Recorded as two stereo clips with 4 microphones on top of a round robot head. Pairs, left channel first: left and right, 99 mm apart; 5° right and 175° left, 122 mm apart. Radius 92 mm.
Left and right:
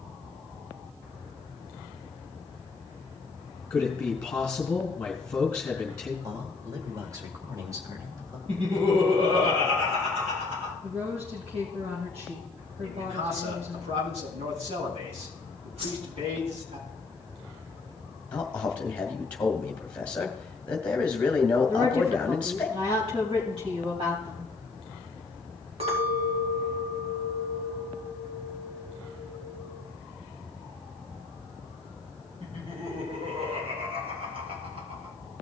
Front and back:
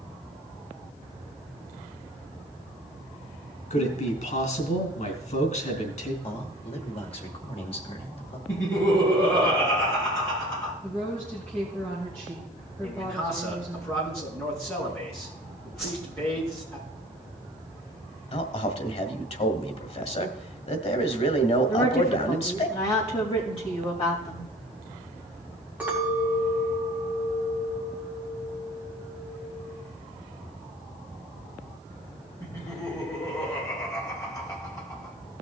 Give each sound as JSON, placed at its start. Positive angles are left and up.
{"t": 3.7, "sound": "a man speaking", "azimuth_deg": 10, "distance_m": 3.0}
{"t": 6.2, "sound": "a man speaking", "azimuth_deg": -35, "distance_m": 2.0}
{"t": 8.5, "sound": "laughter", "azimuth_deg": -70, "distance_m": 6.5}
{"t": 10.8, "sound": "a woman speaking", "azimuth_deg": -75, "distance_m": 2.5}
{"t": 12.8, "sound": "a man speaking", "azimuth_deg": -75, "distance_m": 4.5}
{"t": 15.8, "sound": "a whoosh", "azimuth_deg": -90, "distance_m": 7.0}
{"t": 18.3, "sound": "a man speaking", "azimuth_deg": 15, "distance_m": 1.8}
{"t": 21.7, "sound": "a woman speaking", "azimuth_deg": -50, "distance_m": 5.0}
{"t": 25.8, "sound": "a clink", "azimuth_deg": -100, "distance_m": 2.5}
{"t": 32.4, "sound": "laughter", "azimuth_deg": -65, "distance_m": 2.5}